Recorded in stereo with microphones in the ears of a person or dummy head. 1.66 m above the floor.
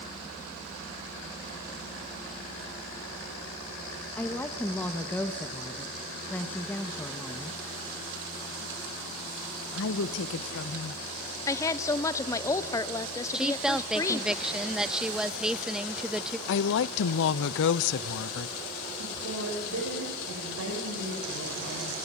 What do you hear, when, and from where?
4.2 s a woman speaking: 10° left (ahead or behind), 1.6 m
9.7 s a woman speaking: 65° left (ahead or behind), 1.2 m
11.5 s a woman speaking: 20° left (ahead or behind), 1.1 m
13.3 s a woman speaking: 5° right (ahead or behind), 0.6 m
16.5 s a woman speaking: 65° left (ahead or behind), 0.6 m
19.0 s a woman speaking: 75° right (ahead or behind), 8.5 m